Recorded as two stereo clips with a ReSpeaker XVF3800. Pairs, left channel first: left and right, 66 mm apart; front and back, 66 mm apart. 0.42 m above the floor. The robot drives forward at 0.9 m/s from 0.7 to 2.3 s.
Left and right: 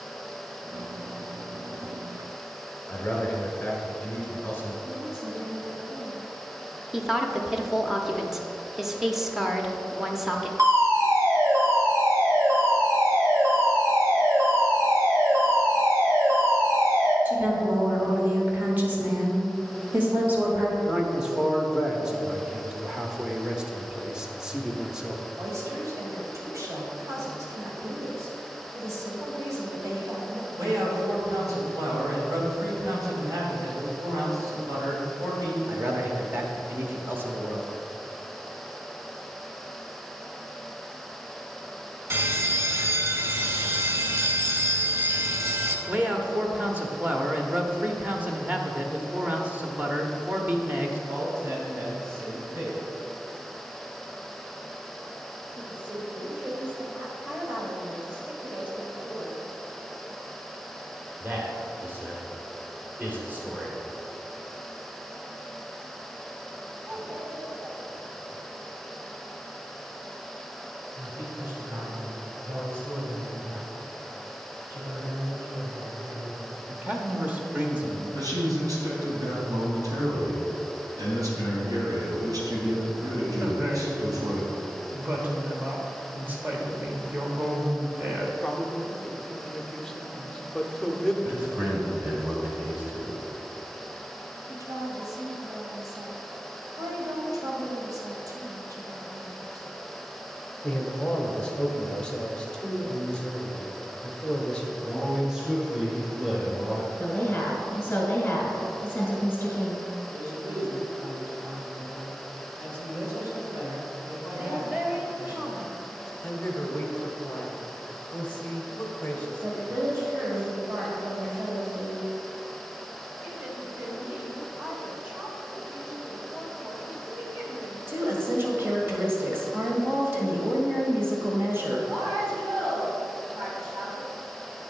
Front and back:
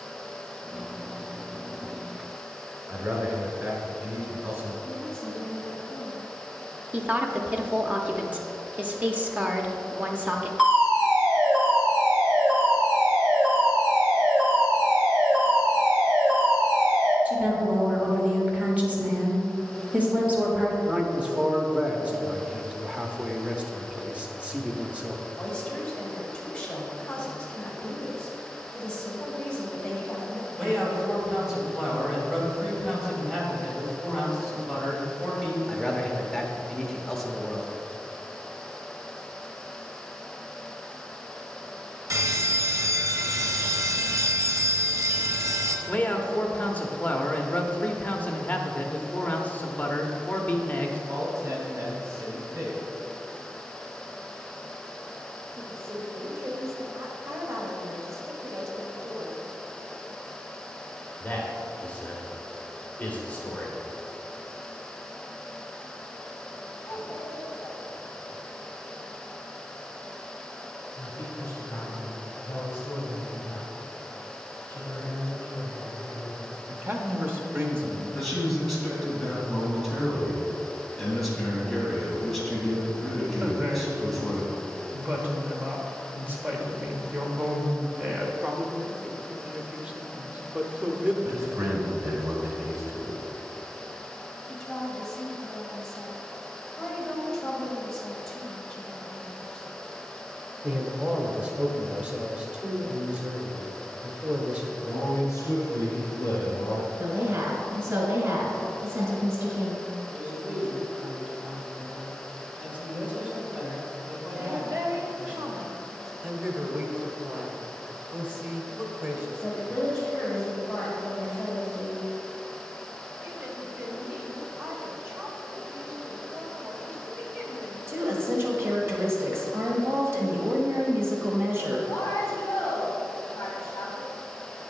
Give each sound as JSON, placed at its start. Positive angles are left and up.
{"t": 2.9, "sound": "a man speaking", "azimuth_deg": 140, "distance_m": 1.9}
{"t": 4.8, "sound": "a woman speaking", "azimuth_deg": -75, "distance_m": 3.0}
{"t": 6.9, "sound": "a woman speaking", "azimuth_deg": -165, "distance_m": 0.7}
{"t": 10.6, "sound": "a fire alarm", "azimuth_deg": -105, "distance_m": 2.5}
{"t": 17.2, "sound": "a woman speaking", "azimuth_deg": -125, "distance_m": 1.5}
{"t": 20.9, "sound": "a man speaking", "azimuth_deg": -145, "distance_m": 0.9}
{"t": 25.4, "sound": "a woman speaking", "azimuth_deg": -70, "distance_m": 2.0}
{"t": 30.5, "sound": "a man speaking", "azimuth_deg": -100, "distance_m": 2.5}
{"t": 35.7, "sound": "a man speaking", "azimuth_deg": -85, "distance_m": 1.1}
{"t": 42.1, "sound": "a bell", "azimuth_deg": -140, "distance_m": 0.7}
{"t": 45.9, "sound": "a man speaking", "azimuth_deg": -45, "distance_m": 1.0}
{"t": 51.1, "sound": "a man speaking", "azimuth_deg": -135, "distance_m": 2.5}
{"t": 55.6, "sound": "a woman speaking", "azimuth_deg": -150, "distance_m": 1.9}
{"t": 61.2, "sound": "a man speaking", "azimuth_deg": -55, "distance_m": 1.8}
{"t": 66.9, "sound": "a child speaking", "azimuth_deg": -50, "distance_m": 2.5}
{"t": 71.0, "sound": "a man speaking", "azimuth_deg": -50, "distance_m": 2.5}
{"t": 76.7, "sound": "a man speaking", "azimuth_deg": -145, "distance_m": 0.9}
{"t": 78.1, "sound": "a man speaking", "azimuth_deg": -90, "distance_m": 2.5}
{"t": 83.4, "sound": "a woman speaking", "azimuth_deg": -135, "distance_m": 1.5}
{"t": 88.4, "sound": "a man speaking", "azimuth_deg": 160, "distance_m": 0.7}
{"t": 91.2, "sound": "a man speaking", "azimuth_deg": -150, "distance_m": 1.9}
{"t": 94.5, "sound": "a woman speaking", "azimuth_deg": -80, "distance_m": 1.7}
{"t": 100.6, "sound": "a man speaking", "azimuth_deg": 140, "distance_m": 1.1}
{"t": 104.8, "sound": "a man speaking", "azimuth_deg": -10, "distance_m": 1.9}
{"t": 107.0, "sound": "a woman speaking", "azimuth_deg": 150, "distance_m": 2.5}
{"t": 110.1, "sound": "a man speaking", "azimuth_deg": -125, "distance_m": 1.5}
{"t": 114.4, "sound": "a woman speaking", "azimuth_deg": -155, "distance_m": 1.7}
{"t": 116.2, "sound": "a man speaking", "azimuth_deg": 145, "distance_m": 1.2}
{"t": 119.4, "sound": "a woman speaking", "azimuth_deg": -70, "distance_m": 1.9}
{"t": 123.2, "sound": "a woman speaking", "azimuth_deg": -150, "distance_m": 1.6}
{"t": 127.9, "sound": "a woman speaking", "azimuth_deg": -135, "distance_m": 1.7}
{"t": 131.9, "sound": "a woman speaking", "azimuth_deg": -50, "distance_m": 3.0}